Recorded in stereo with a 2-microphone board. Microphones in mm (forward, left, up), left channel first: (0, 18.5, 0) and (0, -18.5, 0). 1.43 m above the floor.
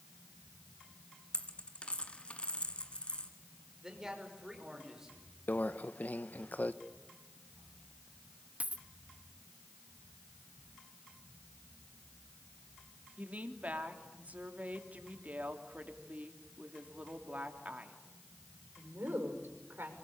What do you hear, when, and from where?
1.3 s a dropped coin: 30° left (ahead or behind), 1.8 m
3.8 s a man speaking: 15° right (ahead or behind), 5.5 m
5.5 s a microwave: 45° left (ahead or behind), 0.9 m
8.6 s a dropped coin: 40° right (ahead or behind), 1.0 m
13.2 s a woman speaking: 45° right (ahead or behind), 3 m
18.8 s a woman speaking: 80° right, 6 m